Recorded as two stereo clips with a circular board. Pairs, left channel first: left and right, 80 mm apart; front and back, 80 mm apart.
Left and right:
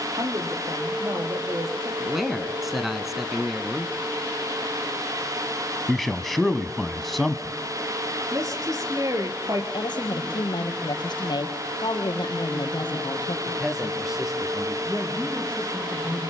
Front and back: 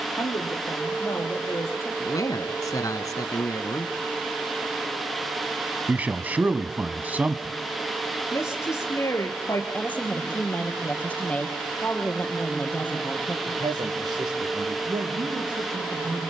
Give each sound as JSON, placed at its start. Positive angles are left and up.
{"t": 0.2, "sound": "a woman speaking", "azimuth_deg": -55, "distance_m": 5.0}
{"t": 2.0, "sound": "a man speaking", "azimuth_deg": -5, "distance_m": 1.6}
{"t": 5.9, "sound": "a man speaking", "azimuth_deg": 175, "distance_m": 1.0}
{"t": 8.3, "sound": "a woman speaking", "azimuth_deg": -50, "distance_m": 3.0}
{"t": 9.7, "sound": "a woman speaking", "azimuth_deg": 70, "distance_m": 4.5}
{"t": 13.5, "sound": "a man speaking", "azimuth_deg": 180, "distance_m": 4.5}
{"t": 14.8, "sound": "a man speaking", "azimuth_deg": 180, "distance_m": 6.5}